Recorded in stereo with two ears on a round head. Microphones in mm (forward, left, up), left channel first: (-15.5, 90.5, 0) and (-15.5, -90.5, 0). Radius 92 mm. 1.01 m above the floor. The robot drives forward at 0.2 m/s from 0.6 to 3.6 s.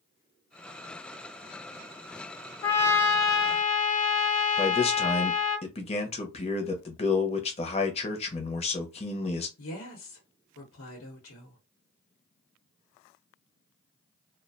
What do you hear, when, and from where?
2.6 s a trumpet: 60° left (ahead or behind), 1.0 m; by 5.6 s 70° left (ahead or behind), 0.9 m
4.6 s a man speaking: 30° left (ahead or behind), 0.7 m
9.6 s a woman speaking: 75° left (ahead or behind), 0.9 m